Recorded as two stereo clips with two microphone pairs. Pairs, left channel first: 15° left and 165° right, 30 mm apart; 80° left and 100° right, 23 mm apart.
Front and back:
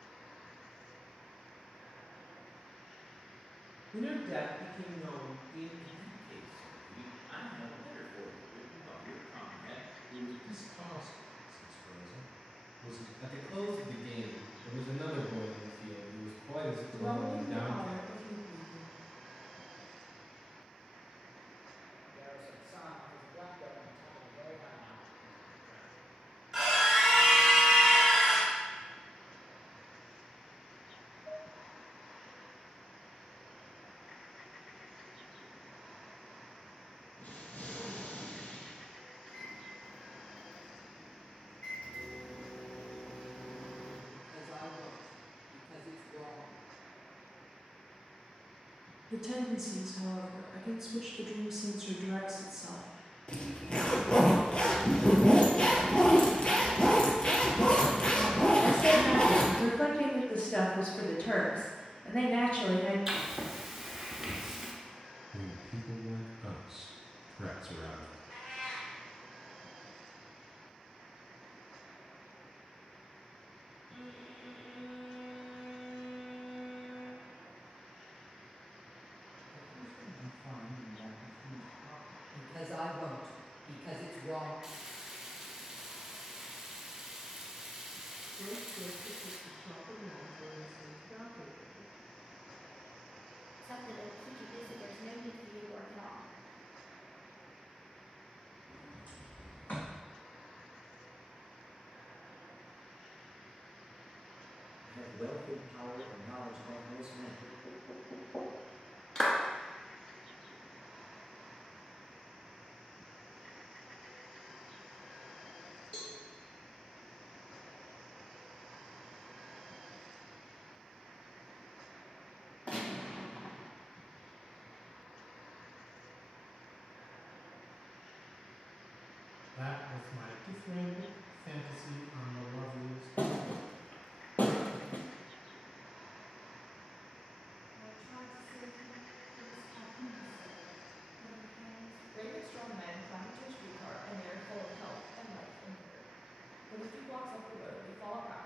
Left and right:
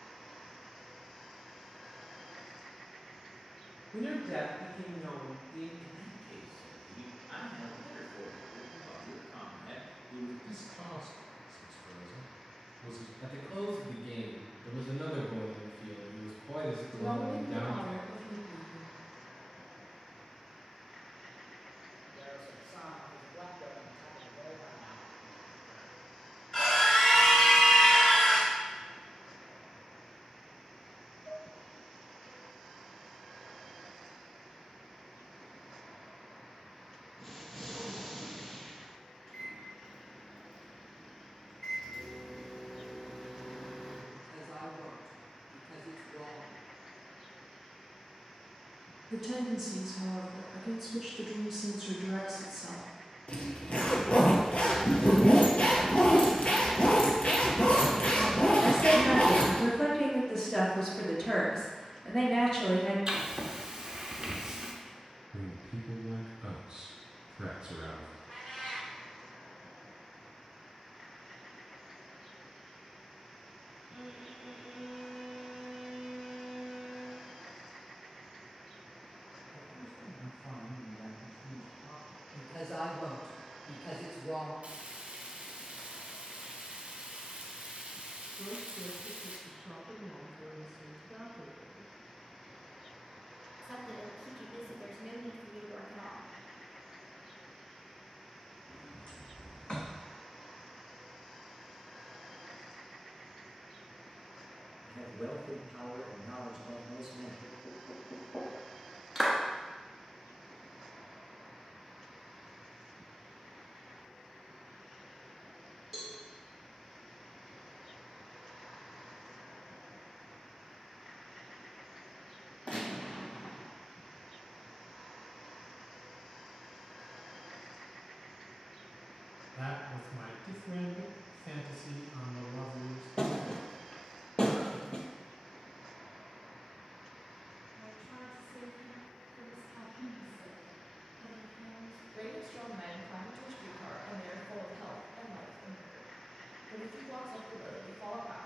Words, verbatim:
When your death became known in any case, I have a letter for you written by your comrade. This task, said Spinoza, was at the close of the game. There was another boy in the field who was quite as glum and downcast. The tendencies, however, against which the dream censor directs itself. I said nothing, reflecting that the stuff was for the Turks, and they naturally had... When people like us, threats are out. Because I won't. Because it's wrong. First, first, it's the proper noun for instance, properly. Except that it'll keep you busy. There's no need for you to work at all. I have wealth and power and knowledge like most men. That was my different fantasy on the loveliest. My child saved him for this happiness. And hands great and strong men climb into a streetcar and they are full of health and life and vigor. But if he walks off the road, they fall apart.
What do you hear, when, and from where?
3.9 s a woman speaking: 90° left, 1.1 m; by 5.7 s 65° left, 2.5 m
5.8 s a man speaking: 120° left, 1.8 m
10.4 s a man speaking: 125° left, 1.7 m
13.2 s a man speaking: 85° left, 1.9 m
16.9 s a woman speaking: 65° left, 1.9 m
22.1 s a man speaking: 85° left, 2.0 m
26.5 s a scream: 120° left, 1.6 m
31.2 s dishes clattering: 30° right, 1.4 m
37.2 s an explosion: 10° right, 0.5 m
39.3 s a microwave: 10° left, 1.8 m
44.1 s a woman speaking: 150° left, 1.4 m
49.1 s a woman speaking: 155° left, 1.5 m
53.3 s a zipper: 60° left, 0.7 m
58.6 s a woman speaking: 25° left, 1.6 m
63.1 s writing: 95° right, 0.8 m
65.3 s a man speaking: 90° right, 1.7 m
68.3 s a cat meowing: 65° left, 1.9 m
73.9 s a violin: 70° right, 0.8 m
79.5 s a man speaking: 110° left, 1.6 m
82.3 s a woman speaking: 110° left, 1.9 m
84.6 s frying: 95° right, 1.0 m
88.4 s a woman speaking: straight behind, 1.1 m
93.6 s a woman speaking: 5° right, 1.6 m
98.7 s a sliding door: 40° left, 1.6 m
104.9 s a man speaking: 155° right, 1.1 m
107.4 s knocking: 35° left, 1.7 m
109.2 s a clap: 15° right, 0.8 m
115.9 s a cowbell: 15° right, 1.5 m
122.7 s a gunshot: 55° left, 1.0 m
129.6 s a man speaking: 130° left, 1.8 m
133.2 s a thud: 25° left, 0.6 m
137.8 s a woman speaking: 75° left, 1.6 m
142.1 s a woman speaking: 30° right, 1.4 m